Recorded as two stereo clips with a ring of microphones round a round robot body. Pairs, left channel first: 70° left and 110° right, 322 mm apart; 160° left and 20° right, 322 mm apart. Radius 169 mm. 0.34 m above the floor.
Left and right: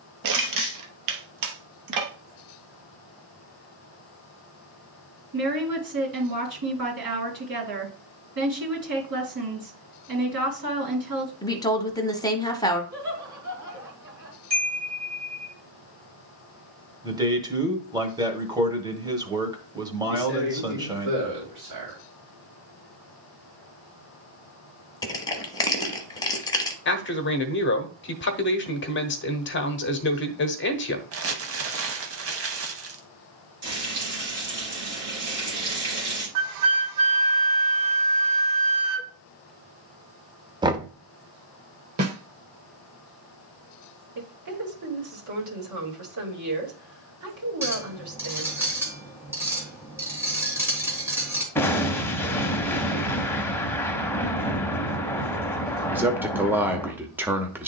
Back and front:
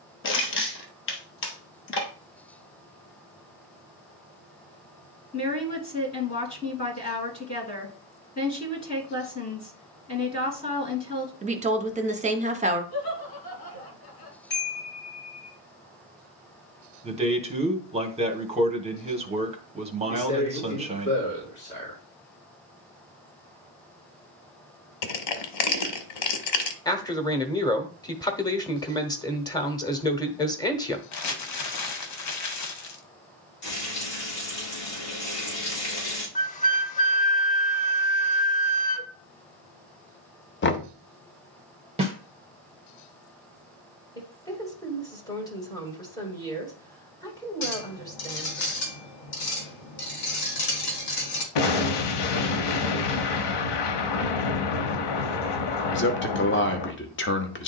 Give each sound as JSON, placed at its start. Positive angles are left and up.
{"t": 0.2, "sound": "crushing", "azimuth_deg": -145, "distance_m": 1.4}
{"t": 5.3, "sound": "a woman speaking", "azimuth_deg": -140, "distance_m": 4.5}
{"t": 11.4, "sound": "a woman speaking", "azimuth_deg": 5, "distance_m": 1.1}
{"t": 12.9, "sound": "laughter", "azimuth_deg": 170, "distance_m": 2.5}
{"t": 14.5, "sound": "a chime", "azimuth_deg": -150, "distance_m": 5.0}
{"t": 17.0, "sound": "a man speaking", "azimuth_deg": -55, "distance_m": 1.2}
{"t": 20.1, "sound": "a man speaking", "azimuth_deg": -140, "distance_m": 3.5}
{"t": 25.0, "sound": "crushing", "azimuth_deg": 145, "distance_m": 1.0}
{"t": 26.9, "sound": "a man speaking", "azimuth_deg": 85, "distance_m": 1.1}
{"t": 31.1, "sound": "crumpling", "azimuth_deg": -165, "distance_m": 1.1}
{"t": 33.6, "sound": "frying", "azimuth_deg": -160, "distance_m": 3.5}
{"t": 36.4, "sound": "a flute", "azimuth_deg": -135, "distance_m": 0.6}
{"t": 40.6, "sound": "knocking", "azimuth_deg": 180, "distance_m": 0.7}
{"t": 42.0, "sound": "a snare drum", "azimuth_deg": -90, "distance_m": 2.0}
{"t": 44.1, "sound": "a woman speaking", "azimuth_deg": -125, "distance_m": 2.0}
{"t": 47.6, "sound": "a clink", "azimuth_deg": 165, "distance_m": 2.5}
{"t": 51.5, "sound": "an explosion", "azimuth_deg": 150, "distance_m": 0.7}
{"t": 55.9, "sound": "a man speaking", "azimuth_deg": 170, "distance_m": 0.9}